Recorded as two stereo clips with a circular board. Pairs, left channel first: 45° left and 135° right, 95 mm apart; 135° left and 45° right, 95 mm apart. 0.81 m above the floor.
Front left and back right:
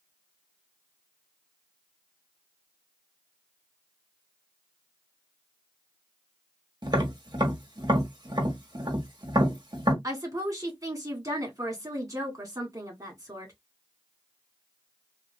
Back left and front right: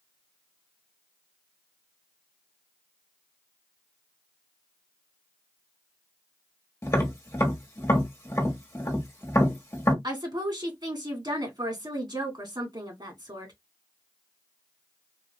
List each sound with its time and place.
6.8 s tapping: 170° right, 1.3 m
10.0 s a woman speaking: 85° right, 1.8 m